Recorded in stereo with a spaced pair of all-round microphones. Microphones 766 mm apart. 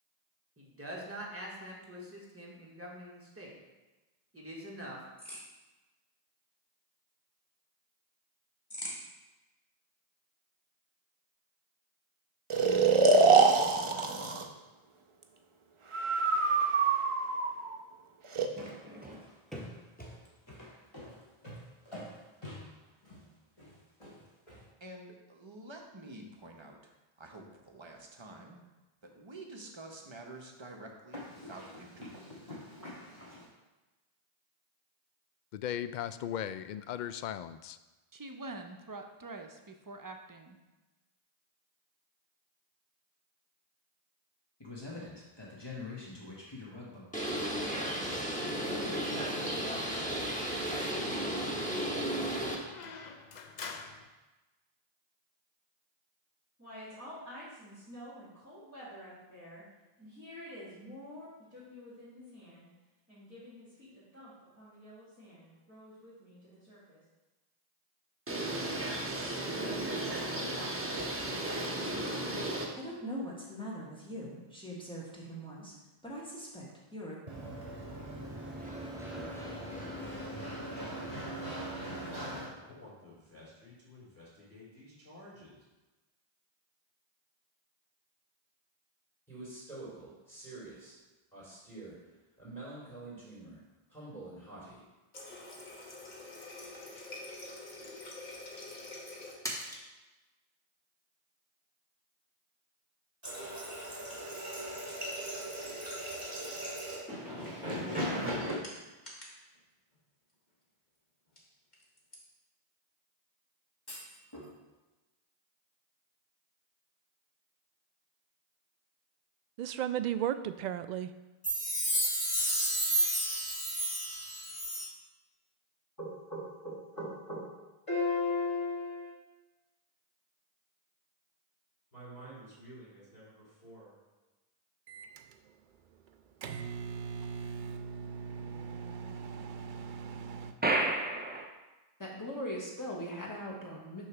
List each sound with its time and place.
0.6 s a man speaking: 20° right (ahead or behind), 1.3 m
5.2 s a crack: centre (ahead or behind), 3.5 m
8.7 s a crack: 30° left (ahead or behind), 1.4 m
12.5 s snoring: 45° right (ahead or behind), 0.5 m
18.6 s footsteps: 25° right (ahead or behind), 1.0 m; by 24.7 s 50° left (ahead or behind), 3 m
24.8 s a man speaking: 40° right (ahead or behind), 0.9 m
31.1 s running footsteps: 55° left (ahead or behind), 1.9 m; by 33.5 s 15° left (ahead or behind), 3 m
35.5 s a man speaking: 75° left (ahead or behind), 0.5 m
38.1 s a woman speaking: 30° right (ahead or behind), 0.5 m
44.6 s a man speaking: 35° left (ahead or behind), 1.1 m
47.1 s a bird: 10° left (ahead or behind), 0.8 m
52.7 s a squeak: 65° left (ahead or behind), 0.6 m
56.6 s a woman speaking: 20° right (ahead or behind), 2 m
61.4 s a woman speaking: 15° right (ahead or behind), 2.0 m
68.3 s a bird: 20° right (ahead or behind), 0.7 m
72.8 s a woman speaking: 5° left (ahead or behind), 1.4 m
77.3 s running footsteps: 40° right (ahead or behind), 1.2 m; by 82.5 s 30° left (ahead or behind), 2.5 m
82.5 s a man speaking: 20° right (ahead or behind), 3 m
89.3 s a man speaking: 5° left (ahead or behind), 3.5 m
95.1 s a running tap: 75° left (ahead or behind), 1.2 m
99.5 s a splash: 5° left (ahead or behind), 0.9 m
103.2 s a running tap: 35° right (ahead or behind), 3 m
107.1 s running footsteps: centre (ahead or behind), 3 m; by 108.5 s 20° right (ahead or behind), 2 m
108.6 s crushing: 70° left (ahead or behind), 1.5 m
113.9 s a clunk: 30° left (ahead or behind), 1.7 m
119.6 s a woman speaking: 70° right (ahead or behind), 0.5 m
121.4 s a chime: 45° left (ahead or behind), 2.5 m
126.0 s knocking: 25° left (ahead or behind), 2 m
127.9 s a piano: 45° left (ahead or behind), 2.5 m
131.9 s a man speaking: 60° left (ahead or behind), 3 m
134.9 s a microwave: 80° right, 0.7 m
140.6 s a gunshot: 15° right (ahead or behind), 0.6 m
142.0 s a woman speaking: 25° left (ahead or behind), 1.2 m